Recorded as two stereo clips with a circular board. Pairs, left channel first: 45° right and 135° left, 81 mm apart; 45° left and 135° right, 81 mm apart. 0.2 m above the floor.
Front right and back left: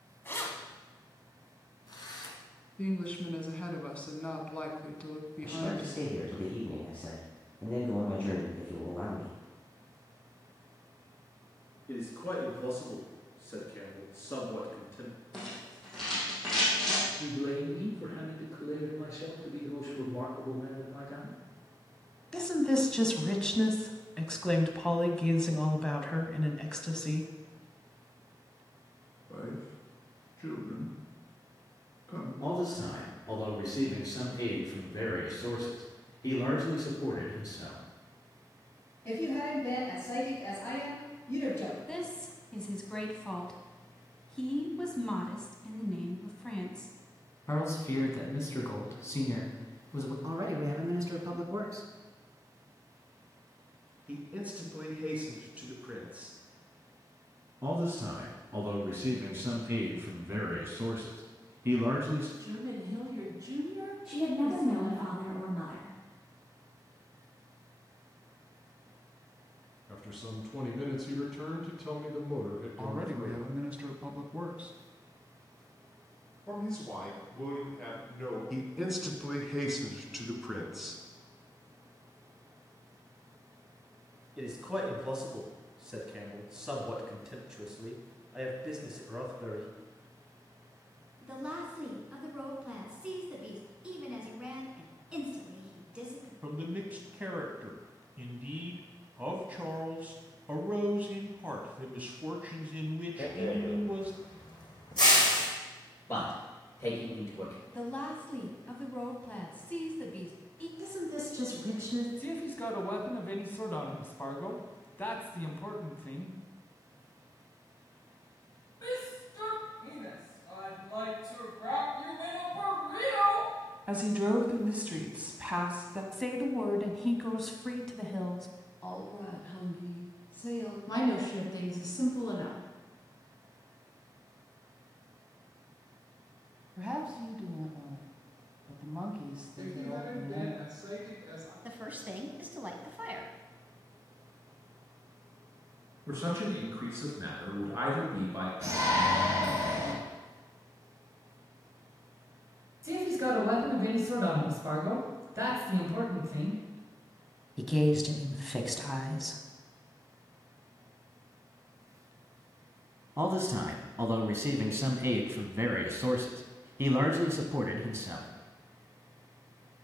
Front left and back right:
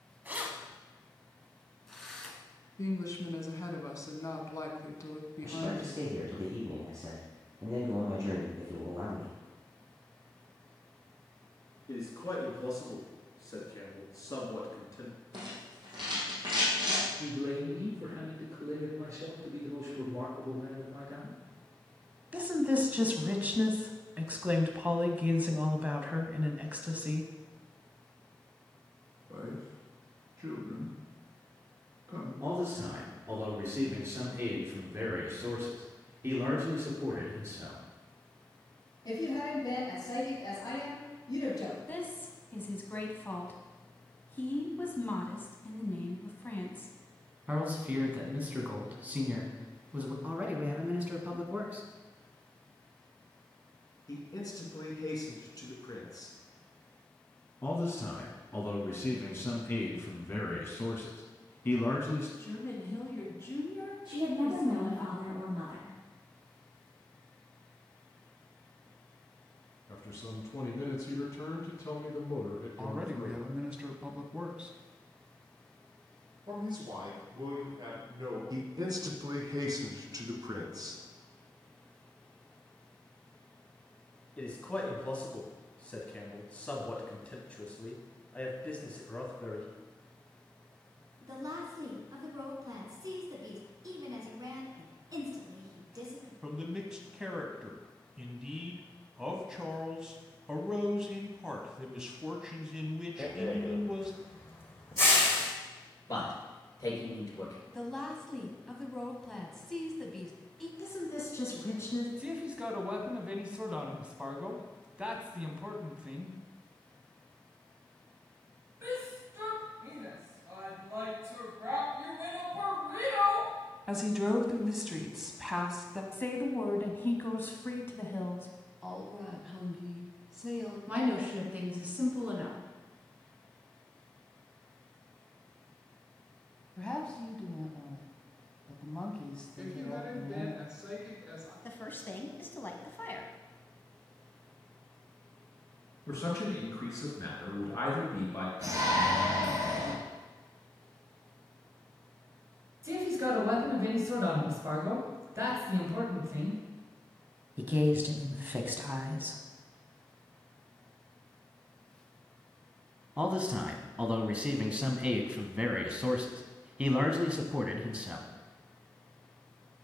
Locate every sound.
0.2 s keys jangling: 85° right, 1.0 m; by 2.4 s 35° right, 1.7 m
2.8 s a woman speaking: 25° left, 1.3 m
5.4 s a man speaking: 105° right, 1.6 m
11.9 s a man speaking: 10° left, 3 m
15.3 s a rattle: 130° right, 4 m
17.2 s a man speaking: 90° right, 4 m
22.3 s a woman speaking: 110° right, 1.0 m
29.3 s a man speaking: 95° right, 3 m
32.4 s a man speaking: 80° right, 3.5 m
39.0 s a woman speaking: 20° left, 3.5 m
41.9 s a woman speaking: 25° left, 1.3 m
47.5 s a man speaking: 75° right, 1.9 m
50.2 s a man speaking: 160° left, 1.5 m
54.1 s a man speaking: 65° left, 2 m
57.6 s a man speaking: 90° left, 1.7 m
62.4 s a woman speaking: 95° left, 3 m
64.0 s a woman speaking: 140° right, 4.5 m
69.9 s a man speaking: 45° left, 1.4 m
72.8 s a man speaking: 175° left, 1.0 m
76.5 s a man speaking: 125° right, 3.5 m
78.5 s a man speaking: 135° right, 1.6 m
84.4 s a man speaking: 70° left, 1.6 m
91.2 s a woman speaking: 150° right, 2.5 m
96.4 s a man speaking: 160° left, 1.1 m
103.2 s a rattle: 15° right, 2.5 m
106.1 s a man speaking: 5° left, 3 m
107.7 s a woman speaking: 35° right, 1.3 m
110.8 s a woman speaking: 90° left, 2.5 m
112.2 s a man speaking: 75° right, 1.3 m
118.8 s a shout: 85° right, 4.5 m
123.9 s a woman speaking: 150° left, 1.2 m
126.1 s a woman speaking: 40° left, 1.1 m
128.8 s a woman speaking: 55° right, 1.0 m
130.9 s a woman speaking: 70° right, 2.0 m
136.8 s a woman speaking: 95° left, 1.2 m
139.6 s a woman speaking: 145° left, 2.5 m
141.6 s a woman speaking: 85° left, 1.1 m
146.1 s a man speaking: 85° left, 3 m
148.6 s a shout: 175° right, 2.5 m
152.8 s a man speaking: straight behind, 2.5 m
157.6 s a woman speaking: 135° right, 1.0 m
163.2 s a man speaking: 160° left, 1.1 m